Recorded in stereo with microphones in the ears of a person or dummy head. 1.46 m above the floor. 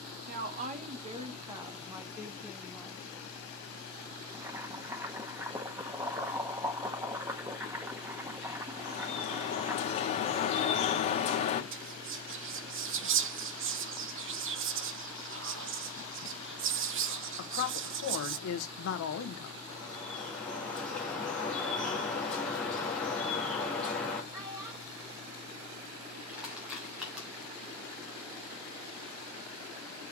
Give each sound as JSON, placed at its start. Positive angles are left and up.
{"t": 0.3, "sound": "a woman speaking", "side_deg": -50, "distance_m": 1.3}
{"t": 4.3, "sound": "boiling", "side_deg": -20, "distance_m": 0.9}
{"t": 8.8, "sound": "dripping", "side_deg": 40, "distance_m": 1.4}
{"t": 11.7, "sound": "whispering", "side_deg": -60, "distance_m": 0.7}
{"t": 17.4, "sound": "a man speaking", "side_deg": 80, "distance_m": 1.3}
{"t": 19.7, "sound": "dripping", "side_deg": 10, "distance_m": 2.5}
{"t": 24.3, "sound": "a child speaking", "side_deg": -20, "distance_m": 0.8}
{"t": 26.3, "sound": "crushing", "side_deg": 0, "distance_m": 3.5}